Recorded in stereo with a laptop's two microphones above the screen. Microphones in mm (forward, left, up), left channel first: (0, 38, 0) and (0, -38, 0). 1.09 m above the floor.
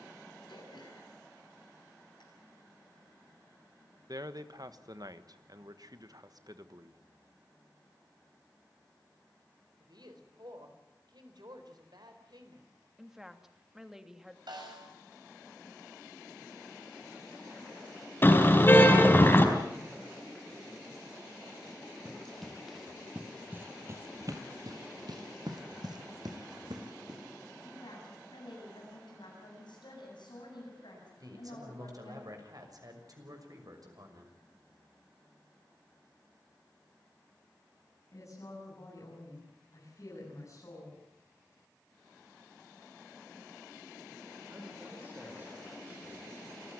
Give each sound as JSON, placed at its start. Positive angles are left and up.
{"t": 0.5, "sound": "throat clearing", "side_deg": 85, "distance_m": 9.0}
{"t": 4.1, "sound": "a man speaking", "side_deg": -55, "distance_m": 1.2}
{"t": 9.8, "sound": "a woman speaking", "side_deg": -70, "distance_m": 4.0}
{"t": 13.0, "sound": "a woman speaking", "side_deg": -5, "distance_m": 2.0}
{"t": 14.5, "sound": "a snare drum", "side_deg": -70, "distance_m": 6.5}
{"t": 18.2, "sound": "a car horn", "side_deg": 30, "distance_m": 4.0}
{"t": 22.1, "sound": "running footsteps", "side_deg": 10, "distance_m": 3.0}
{"t": 27.6, "sound": "a woman speaking", "side_deg": 85, "distance_m": 9.0}
{"t": 31.2, "sound": "a man speaking", "side_deg": -55, "distance_m": 6.0}
{"t": 38.1, "sound": "a woman speaking", "side_deg": 45, "distance_m": 8.0}
{"t": 44.5, "sound": "a man speaking", "side_deg": -25, "distance_m": 4.0}